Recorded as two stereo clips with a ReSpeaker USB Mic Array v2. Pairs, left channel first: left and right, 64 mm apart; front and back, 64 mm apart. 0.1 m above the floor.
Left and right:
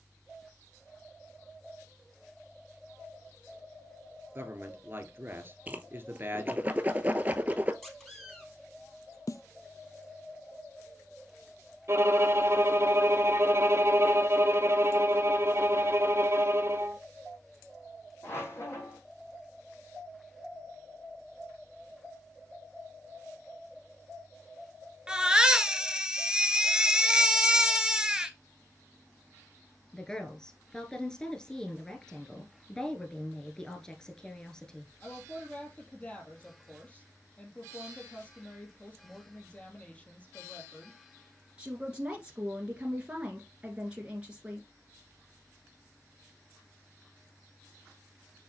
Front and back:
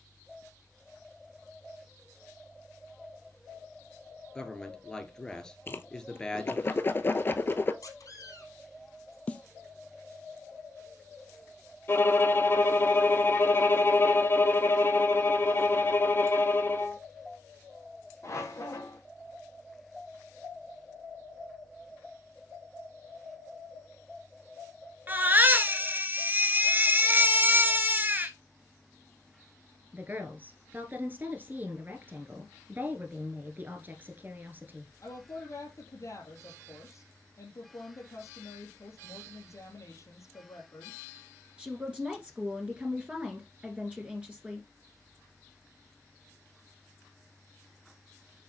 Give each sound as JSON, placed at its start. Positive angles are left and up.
{"t": 4.3, "sound": "a man speaking", "azimuth_deg": -70, "distance_m": 1.3}
{"t": 5.7, "sound": "a whoosh", "azimuth_deg": -35, "distance_m": 0.7}
{"t": 7.8, "sound": "a squeak", "azimuth_deg": 5, "distance_m": 2.0}
{"t": 9.3, "sound": "a snare drum", "azimuth_deg": 70, "distance_m": 0.5}
{"t": 11.9, "sound": "a violin", "azimuth_deg": -50, "distance_m": 0.6}
{"t": 18.2, "sound": "a squeak", "azimuth_deg": 40, "distance_m": 1.7}
{"t": 25.1, "sound": "a baby crying", "azimuth_deg": -155, "distance_m": 0.8}
{"t": 29.9, "sound": "a woman speaking", "azimuth_deg": 160, "distance_m": 1.2}
{"t": 35.0, "sound": "a woman speaking", "azimuth_deg": 25, "distance_m": 2.5}
{"t": 41.6, "sound": "a woman speaking", "azimuth_deg": -130, "distance_m": 1.4}